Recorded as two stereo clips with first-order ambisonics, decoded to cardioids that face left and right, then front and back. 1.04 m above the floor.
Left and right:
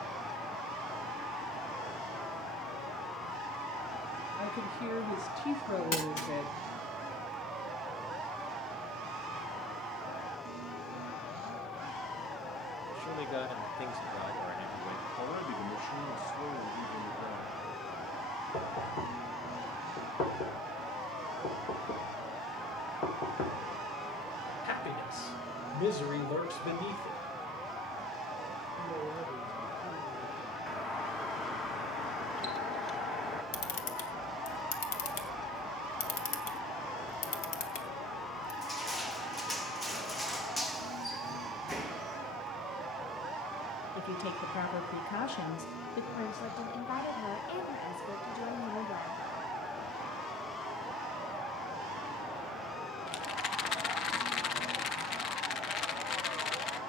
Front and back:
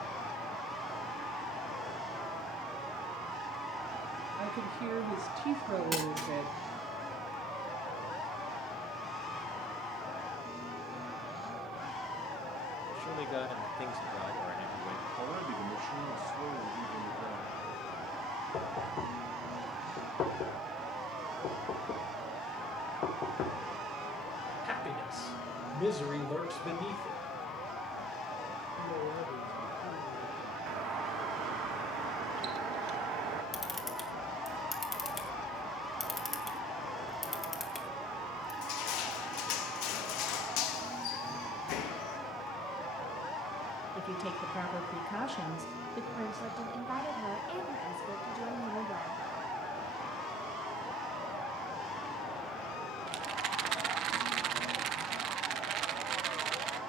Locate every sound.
4.4 s a woman speaking: 135° left, 2 m
5.9 s crumpling: 95° left, 6 m
12.9 s a man speaking: 50° left, 1.0 m
15.2 s a man speaking: 125° left, 1.2 m
18.5 s knocking: 50° left, 4 m
24.6 s a man speaking: 80° left, 3 m
28.8 s a man speaking: 15° right, 4 m
30.7 s a doorbell: 150° left, 1.8 m
33.5 s a camera shutter: 75° left, 1.8 m
38.6 s crushing: 10° left, 0.7 m
44.0 s a woman speaking: 90° left, 1.4 m
46.1 s a woman speaking: 105° left, 1.2 m
53.1 s a rattle: 140° left, 0.6 m